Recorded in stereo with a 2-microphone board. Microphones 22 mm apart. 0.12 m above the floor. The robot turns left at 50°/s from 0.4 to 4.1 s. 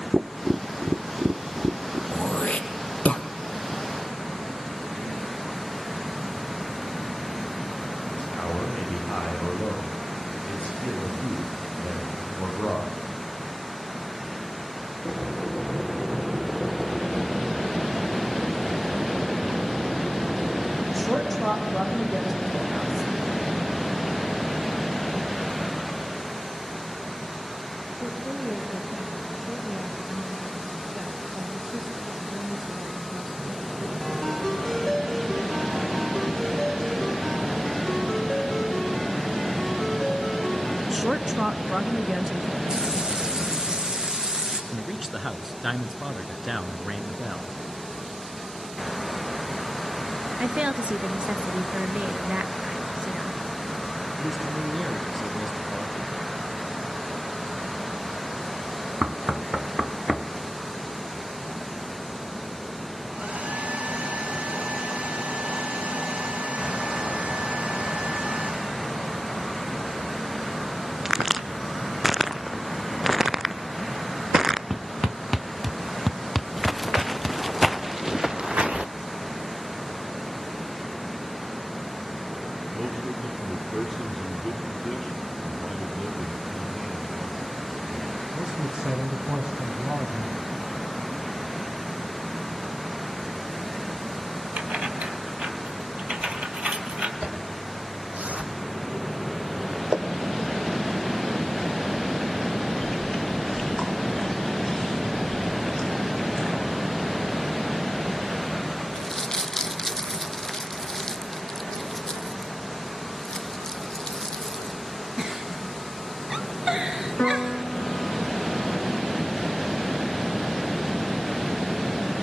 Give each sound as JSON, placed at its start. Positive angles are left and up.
{"t": 0.1, "sound": "tapping", "side_deg": -35, "distance_m": 0.9}
{"t": 2.1, "sound": "throat clearing", "side_deg": 50, "distance_m": 2.5}
{"t": 8.1, "sound": "a man speaking", "side_deg": 65, "distance_m": 8.5}
{"t": 15.1, "sound": "boiling", "side_deg": 0, "distance_m": 1.9}
{"t": 20.9, "sound": "a woman speaking", "side_deg": 0, "distance_m": 6.5}
{"t": 27.9, "sound": "a woman speaking", "side_deg": 15, "distance_m": 3.0}
{"t": 34.0, "sound": "a ringtone", "side_deg": 25, "distance_m": 5.0}
{"t": 40.9, "sound": "a woman speaking", "side_deg": -15, "distance_m": 1.2}
{"t": 42.7, "sound": "frying", "side_deg": -35, "distance_m": 3.0}
{"t": 44.7, "sound": "a man speaking", "side_deg": -15, "distance_m": 1.1}
{"t": 50.4, "sound": "a woman speaking", "side_deg": -45, "distance_m": 1.5}
{"t": 54.2, "sound": "a man speaking", "side_deg": 0, "distance_m": 4.0}
{"t": 59.0, "sound": "knocking", "side_deg": -35, "distance_m": 1.0}
{"t": 63.1, "sound": "a hair dryer", "side_deg": -65, "distance_m": 5.5}
{"t": 71.0, "sound": "a crack", "side_deg": -15, "distance_m": 0.8}
{"t": 74.7, "sound": "hammering", "side_deg": 0, "distance_m": 1.2}
{"t": 76.5, "sound": "running footsteps", "side_deg": -5, "distance_m": 1.8}
{"t": 82.7, "sound": "a man speaking", "side_deg": 30, "distance_m": 4.0}
{"t": 88.3, "sound": "a man speaking", "side_deg": -40, "distance_m": 3.5}
{"t": 94.6, "sound": "keys jangling", "side_deg": -65, "distance_m": 2.0}
{"t": 97.2, "sound": "a zipper", "side_deg": -70, "distance_m": 3.5}
{"t": 102.8, "sound": "chewing", "side_deg": 40, "distance_m": 7.0}
{"t": 109.0, "sound": "crumpling", "side_deg": 25, "distance_m": 0.8}
{"t": 115.2, "sound": "a giggle", "side_deg": -30, "distance_m": 1.8}
{"t": 117.2, "sound": "a piano", "side_deg": 75, "distance_m": 1.1}